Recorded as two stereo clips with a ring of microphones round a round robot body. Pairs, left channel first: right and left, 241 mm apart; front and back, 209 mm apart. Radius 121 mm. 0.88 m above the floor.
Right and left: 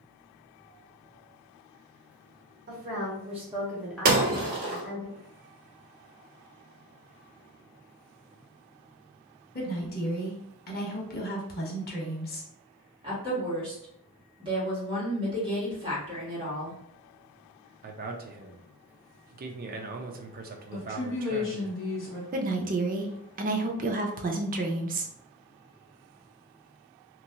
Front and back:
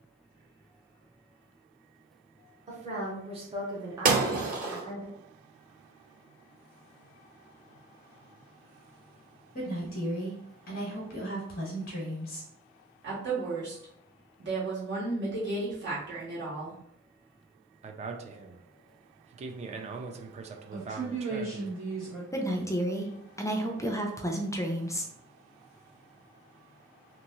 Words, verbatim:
A frown which spoke of an eye and... Good night, dearie, and I hope you'll have pleasant dreams. At the worst, there was one mitigating factor in it all. I bowed to him. He gave me an almost imperceptible bow in return. Good night, dearie, and I hope you'll have pleasant dreams.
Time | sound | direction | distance
2.7 | a woman speaking | 130° left | 1.4 m
4.0 | breaking glass | 140° left | 1.8 m
9.6 | a woman speaking | 45° right | 1.0 m
13.0 | a woman speaking | 160° left | 1.9 m
17.8 | a man speaking | 130° left | 0.5 m
20.7 | a woman speaking | 105° right | 1.5 m
22.3 | a woman speaking | 65° left | 0.5 m